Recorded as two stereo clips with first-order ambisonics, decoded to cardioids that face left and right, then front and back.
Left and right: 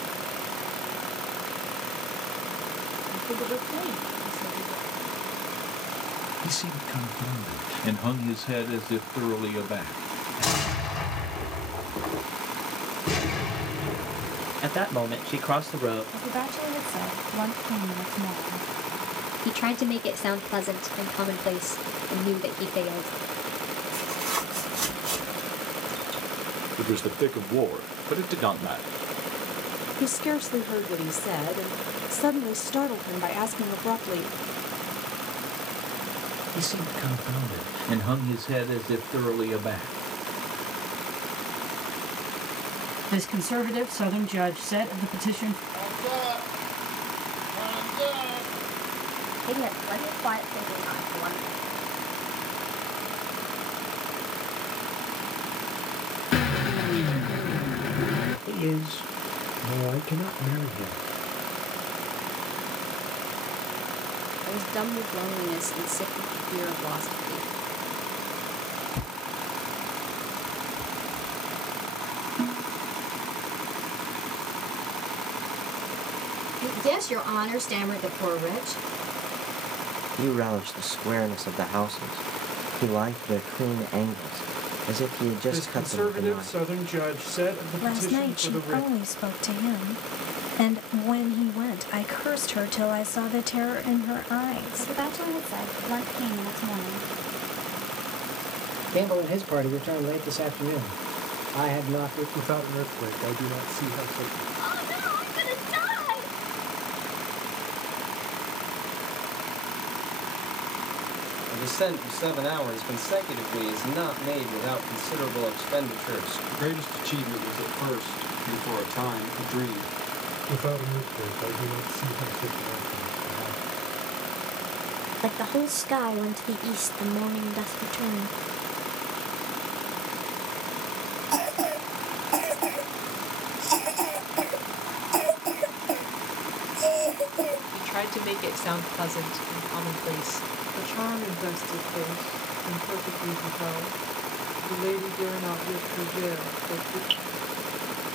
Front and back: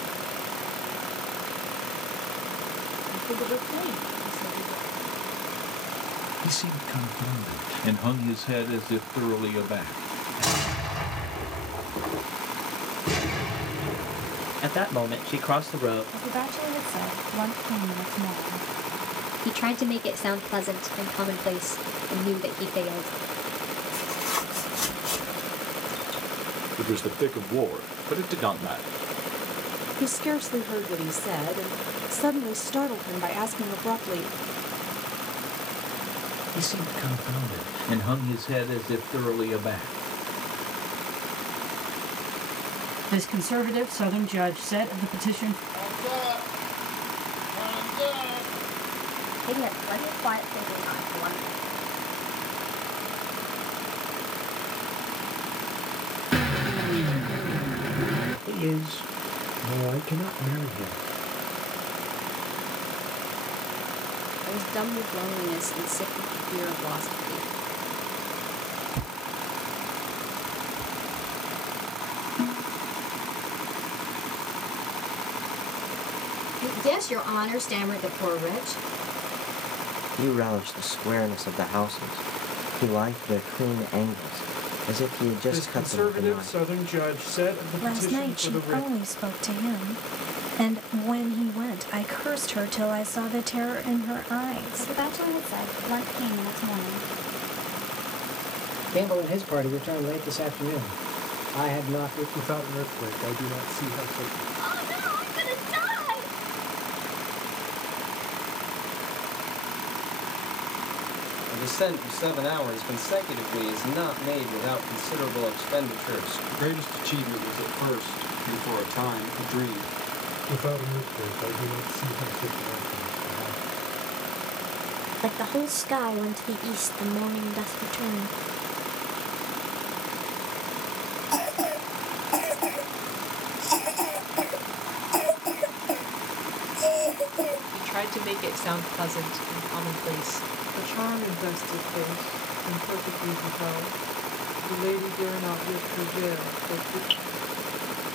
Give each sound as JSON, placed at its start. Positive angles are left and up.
{"t": 3.1, "sound": "a woman speaking", "azimuth_deg": -25, "distance_m": 1.0}
{"t": 6.4, "sound": "a man speaking", "azimuth_deg": 35, "distance_m": 1.0}
{"t": 10.4, "sound": "an explosion", "azimuth_deg": 95, "distance_m": 1.4}
{"t": 14.6, "sound": "a man speaking", "azimuth_deg": -25, "distance_m": 0.7}
{"t": 16.1, "sound": "a woman speaking", "azimuth_deg": -145, "distance_m": 0.8}
{"t": 19.4, "sound": "a woman speaking", "azimuth_deg": 55, "distance_m": 0.5}
{"t": 23.9, "sound": "tearing paper", "azimuth_deg": -60, "distance_m": 1.3}
{"t": 26.8, "sound": "a man speaking", "azimuth_deg": -115, "distance_m": 0.6}
{"t": 30.0, "sound": "a woman speaking", "azimuth_deg": 85, "distance_m": 0.6}
{"t": 36.5, "sound": "a man speaking", "azimuth_deg": -50, "distance_m": 1.1}
{"t": 43.1, "sound": "a woman speaking", "azimuth_deg": -140, "distance_m": 1.2}
{"t": 45.7, "sound": "a man speaking", "azimuth_deg": -55, "distance_m": 1.4}
{"t": 49.5, "sound": "a woman speaking", "azimuth_deg": -45, "distance_m": 1.4}
{"t": 56.3, "sound": "a drill", "azimuth_deg": 100, "distance_m": 1.4}
{"t": 58.5, "sound": "a man speaking", "azimuth_deg": 80, "distance_m": 0.8}
{"t": 64.5, "sound": "a woman speaking", "azimuth_deg": -90, "distance_m": 0.6}
{"t": 69.0, "sound": "tearing paper", "azimuth_deg": 130, "distance_m": 0.5}
{"t": 72.4, "sound": "a snare drum", "azimuth_deg": -40, "distance_m": 1.1}
{"t": 76.6, "sound": "a woman speaking", "azimuth_deg": -65, "distance_m": 1.5}
{"t": 80.2, "sound": "a man speaking", "azimuth_deg": -40, "distance_m": 0.6}
{"t": 85.5, "sound": "a woman speaking", "azimuth_deg": -10, "distance_m": 1.3}
{"t": 87.8, "sound": "a woman speaking", "azimuth_deg": 105, "distance_m": 0.6}
{"t": 94.8, "sound": "a woman speaking", "azimuth_deg": -10, "distance_m": 1.4}
{"t": 98.9, "sound": "a man speaking", "azimuth_deg": -65, "distance_m": 1.1}
{"t": 102.3, "sound": "a man speaking", "azimuth_deg": -80, "distance_m": 0.5}
{"t": 104.5, "sound": "a woman speaking", "azimuth_deg": 90, "distance_m": 0.6}
{"t": 111.5, "sound": "a man speaking", "azimuth_deg": -40, "distance_m": 1.4}
{"t": 116.5, "sound": "a man speaking", "azimuth_deg": 10, "distance_m": 1.3}
{"t": 120.5, "sound": "a man speaking", "azimuth_deg": -65, "distance_m": 1.5}
{"t": 125.2, "sound": "a woman speaking", "azimuth_deg": -135, "distance_m": 0.6}
{"t": 131.3, "sound": "a cough", "azimuth_deg": -80, "distance_m": 0.7}
{"t": 137.7, "sound": "a woman speaking", "azimuth_deg": 100, "distance_m": 0.7}
{"t": 140.8, "sound": "a woman speaking", "azimuth_deg": 20, "distance_m": 1.0}
{"t": 147.1, "sound": "dripping", "azimuth_deg": -40, "distance_m": 1.8}